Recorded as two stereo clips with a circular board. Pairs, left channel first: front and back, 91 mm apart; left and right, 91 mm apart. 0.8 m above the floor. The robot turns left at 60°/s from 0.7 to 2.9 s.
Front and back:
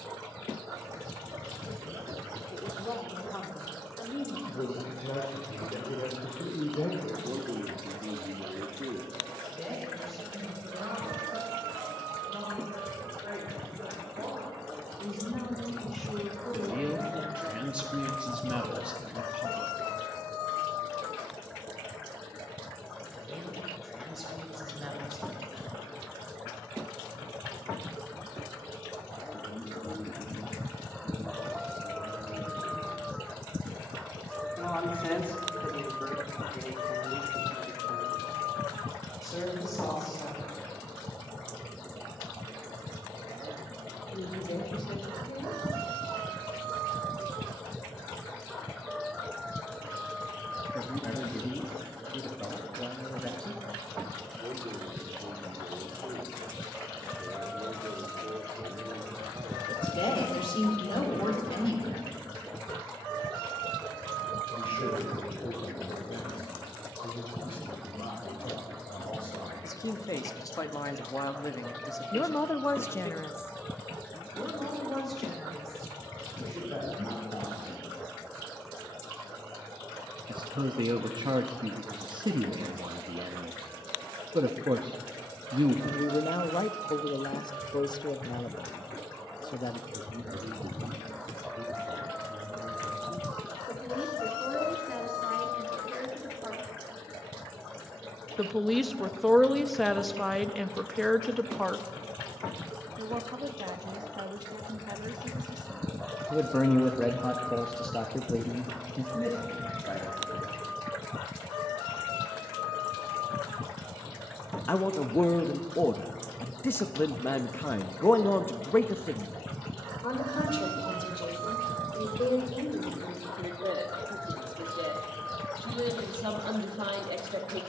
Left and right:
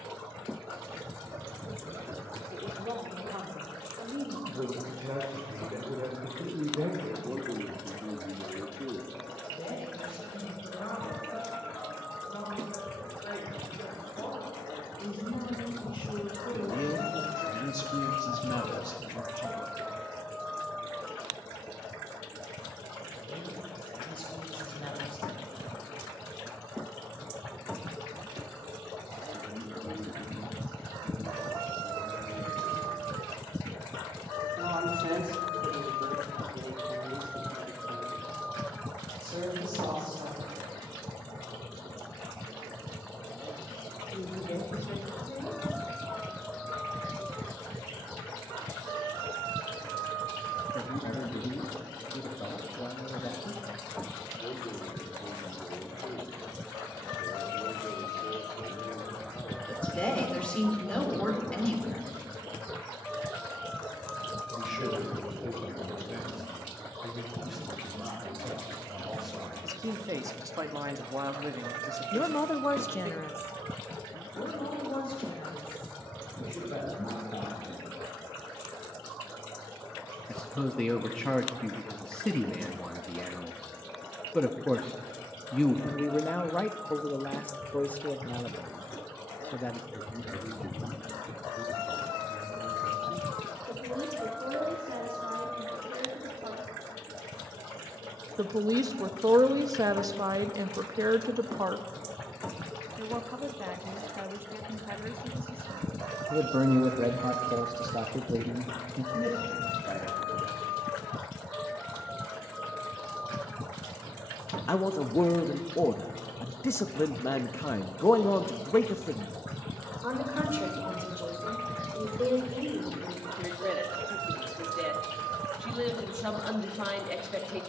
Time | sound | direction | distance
2.5 | a woman speaking | 25° right | 2 m
4.5 | a man speaking | 40° right | 2 m
7.2 | a man speaking | 150° right | 1.4 m
9.3 | a woman speaking | 90° left | 4 m
10.6 | a woman speaking | 125° left | 8 m
15.0 | a woman speaking | 90° left | 2.5 m
16.5 | a man speaking | 110° left | 1.2 m
23.1 | a man speaking | 90° left | 4 m
29.3 | a man speaking | 5° left | 7.5 m
34.6 | a man speaking | 70° right | 2.5 m
39.2 | a woman speaking | 50° right | 4.5 m
44.1 | a woman speaking | 30° left | 2.5 m
50.7 | a man speaking | 75° left | 1.2 m
54.4 | a man speaking | 135° left | 1.7 m
59.7 | a woman speaking | 15° left | 3 m
64.5 | a man speaking | 5° right | 4.5 m
69.6 | a man speaking | 45° right | 0.9 m
72.1 | a woman speaking | 45° left | 0.5 m
74.3 | a woman speaking | 90° left | 3 m
76.4 | a man speaking | 60° left | 4 m
80.3 | a man speaking | 170° left | 0.7 m
85.8 | a man speaking | 20° left | 0.6 m
89.9 | a man speaking | 175° right | 1.7 m
93.7 | a woman speaking | 100° right | 1.6 m
98.4 | a woman speaking | 95° right | 0.7 m
103.0 | a woman speaking | 150° right | 0.8 m
106.3 | a man speaking | 80° right | 0.8 m
109.1 | a man speaking | 50° left | 1.5 m
114.7 | a man speaking | 50° left | 0.6 m
120.0 | a woman speaking | 25° right | 2.5 m
123.4 | a woman speaking | 170° right | 1.3 m